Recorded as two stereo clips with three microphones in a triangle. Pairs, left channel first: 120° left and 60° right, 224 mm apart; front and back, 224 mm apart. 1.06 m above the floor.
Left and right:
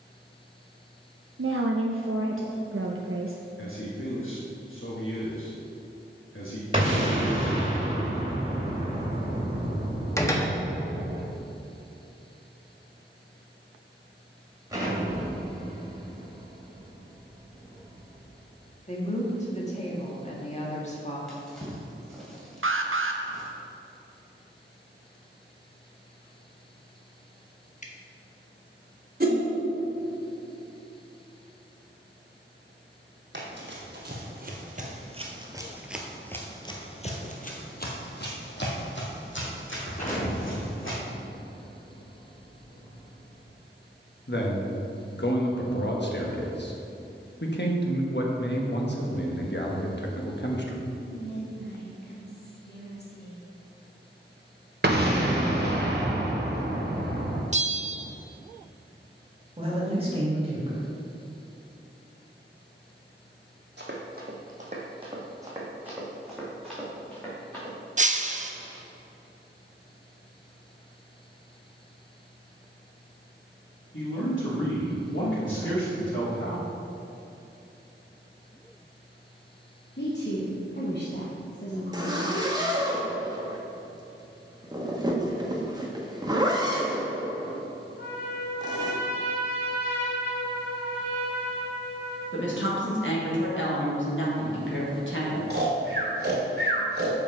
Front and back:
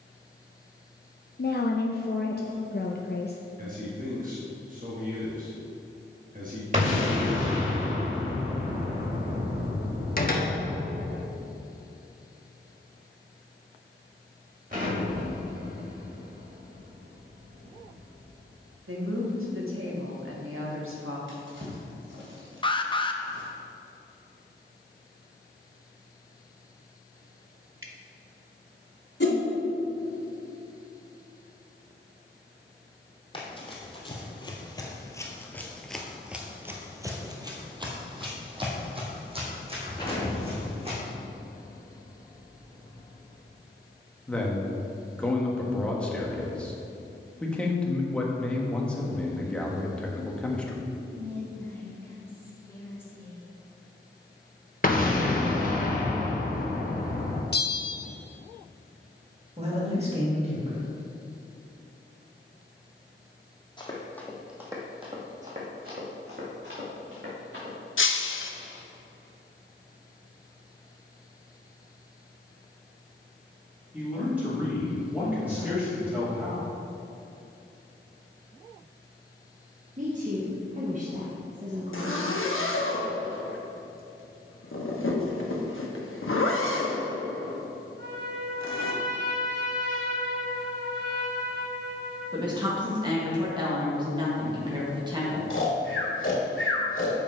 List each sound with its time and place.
1.4 s a woman speaking: 45° right, 0.6 m
3.6 s a man speaking: 130° left, 1.3 m
6.7 s an explosion: 125° right, 2.5 m
10.2 s a door slam: 45° left, 1.1 m
14.7 s an explosion: 130° right, 2 m
18.9 s a woman speaking: 175° left, 1.6 m
21.3 s a drawer: 150° right, 2.5 m
22.6 s an alarm: 70° right, 0.6 m
27.8 s dripping: 170° left, 0.8 m
29.2 s a whoosh: 25° right, 2 m
33.3 s running footsteps: 60° right, 1.9 m; by 41.0 s 120° left, 3 m
40.0 s an explosion: 70° left, 2.5 m
44.3 s a man speaking: 85° left, 1.2 m
50.9 s whispering: 80° left, 2.0 m
54.8 s an explosion: 40° right, 1.3 m
57.5 s a bell: 10° right, 0.5 m
59.6 s a man speaking: 120° right, 2.5 m
63.8 s running footsteps: 65° right, 1.8 m; by 67.8 s 160° right, 4 m
68.0 s breaking glass: 5° right, 0.5 m
73.9 s a man speaking: 95° left, 2.5 m
80.0 s a woman speaking: 135° left, 1.1 m
81.9 s a zipper: 10° left, 1.3 m
88.0 s a trumpet: 155° left, 2 m
92.3 s a woman speaking: 115° left, 1.6 m
95.5 s snoring: 20° right, 1.9 m